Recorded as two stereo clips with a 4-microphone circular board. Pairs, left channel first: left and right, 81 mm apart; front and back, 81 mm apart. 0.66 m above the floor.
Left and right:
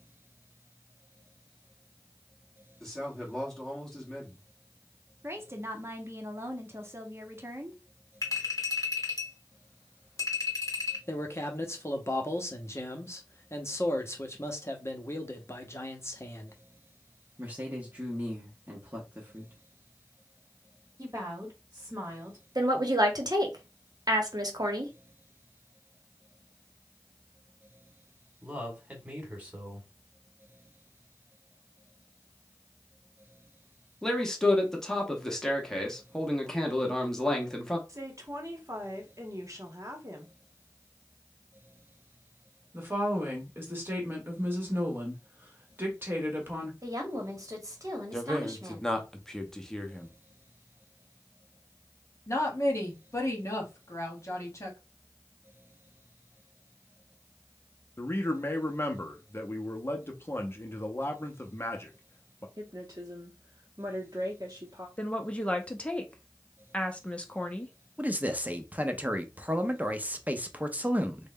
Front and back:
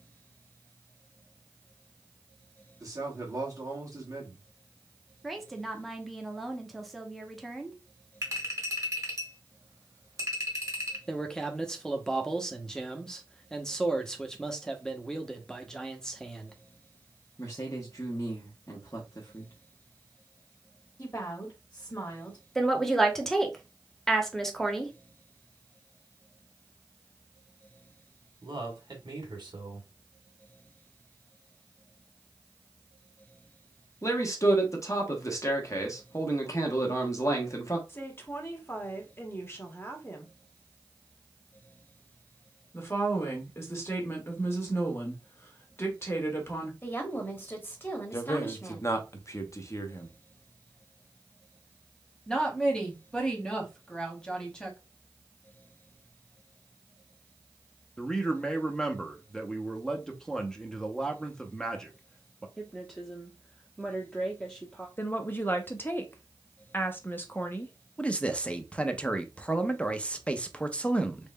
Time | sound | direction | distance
2.8 | a man speaking | 170° left | 1.4 m
5.2 | a woman speaking | 90° right | 0.8 m
8.2 | a clink | 135° left | 1.2 m
11.1 | a man speaking | 80° left | 0.7 m
17.4 | a man speaking | 30° right | 0.9 m
21.0 | a woman speaking | 50° right | 1.3 m
22.6 | a woman speaking | 85° right | 0.9 m
28.4 | a man speaking | 165° right | 1.7 m
34.0 | a man speaking | 10° left | 1.0 m
37.9 | a woman speaking | 55° right | 1.0 m
42.7 | a woman speaking | 40° right | 1.3 m
46.8 | a woman speaking | 60° right | 1.2 m
48.1 | a man speaking | 10° left | 0.7 m
52.3 | a woman speaking | 75° left | 1.2 m
58.0 | a man speaking | 75° left | 0.6 m
62.6 | a woman speaking | 75° right | 0.7 m
65.0 | a woman speaking | 30° left | 0.5 m
68.0 | a man speaking | 55° right | 0.5 m